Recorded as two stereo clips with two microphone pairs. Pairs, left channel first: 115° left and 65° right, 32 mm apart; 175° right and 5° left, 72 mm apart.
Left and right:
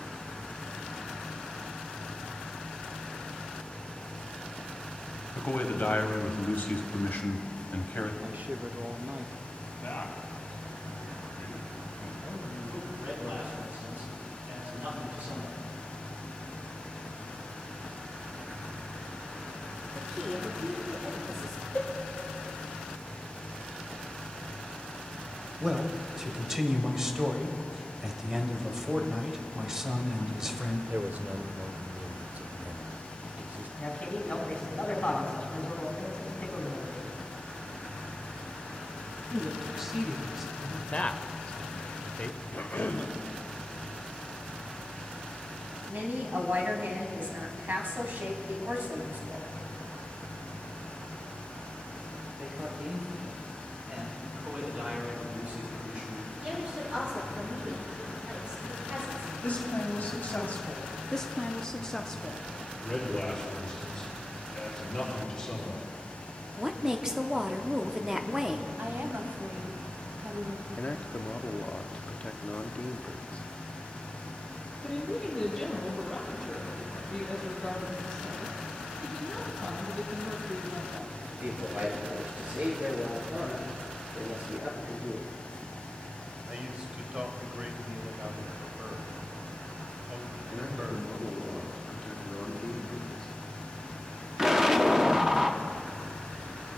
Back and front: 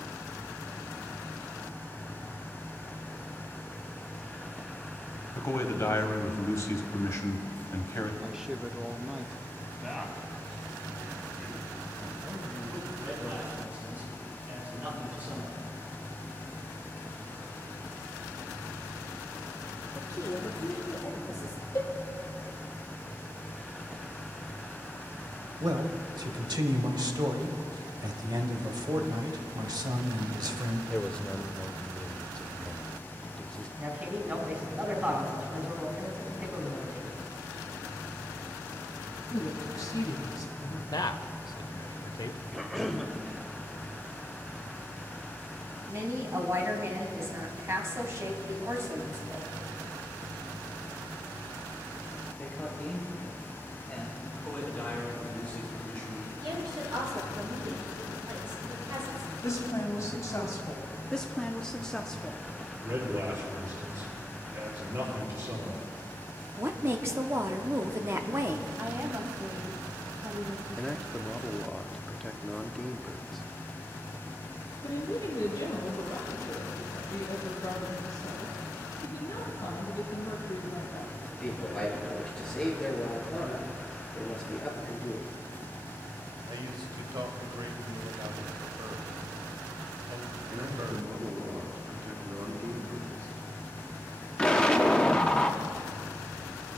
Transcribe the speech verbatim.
Took away the diary with Lucy's permission and carried. I shivered all night. Yeah. Red light, for instance, adds nothing to someone. Well, to continue my story, at the end of a fortnight, my son and his friend... There was no more. Now, Katie, don't waste another bottle. He was proceedings. That. Okay. Many a whiter man is not half so shapely or so useful. They caught the infant and took away the diary of Lucy's permission. You understood also from me. This plan was successful. This plan was successful. Red glass, for instance, adds nothing to someone. What makes the water move in that way? I am afraid. Enact the model law to protect non-game birds. But in reading the general barometer of the as regarding this study, we did not find that the mercury went up. People like to save their wild fauna, they must be up to do. I used to talk a great deal about it for birds. Enact the model law to protect non-game birds.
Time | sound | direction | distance
5.3 | a man speaking | 140° left | 1.1 m
8.2 | a man speaking | 75° right | 0.5 m
9.8 | a man speaking | 95° left | 1.6 m
13.0 | a man speaking | 60° right | 4 m
19.9 | a woman speaking | 145° right | 1.2 m
21.8 | a cowbell | 155° left | 0.9 m
25.6 | a man speaking | 15° left | 1.0 m
30.9 | a man speaking | 100° right | 0.5 m
33.8 | a man speaking | 70° left | 3 m
39.3 | a woman speaking | 145° right | 1.4 m
40.9 | a man speaking | 165° left | 0.6 m
42.5 | a cough | 95° left | 0.8 m
45.9 | a woman speaking | 45° right | 1.4 m
52.4 | a man speaking | 100° right | 1.4 m
54.4 | a man speaking | 105° right | 4.5 m
56.4 | a woman speaking | 5° right | 4.5 m
59.4 | a woman speaking | 145° left | 2 m
61.1 | a woman speaking | 130° left | 0.6 m
62.8 | a man speaking | 45° left | 4 m
66.6 | a woman speaking | straight ahead | 0.7 m
68.8 | a woman speaking | 45° right | 1.1 m
70.8 | a man speaking | 105° left | 0.6 m
74.8 | a woman speaking | 155° right | 3 m
81.2 | a man speaking | 95° right | 3.5 m
86.5 | a man speaking | 5° right | 1.1 m
90.5 | a man speaking | 45° left | 3.5 m
94.4 | an explosion | 120° right | 0.6 m